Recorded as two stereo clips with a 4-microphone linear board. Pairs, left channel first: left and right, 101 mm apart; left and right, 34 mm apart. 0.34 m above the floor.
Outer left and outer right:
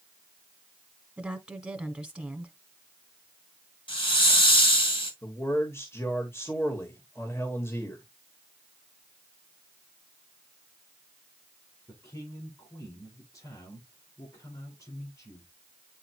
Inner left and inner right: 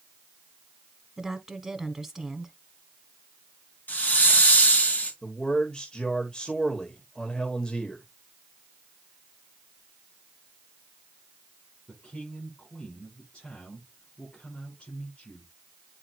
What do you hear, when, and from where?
1.2 s a woman speaking: 5° right (ahead or behind), 1.1 m
3.9 s a hiss: 55° left (ahead or behind), 2.5 m
5.2 s a man speaking: 25° left (ahead or behind), 1.5 m
11.9 s a man speaking: 30° left (ahead or behind), 7 m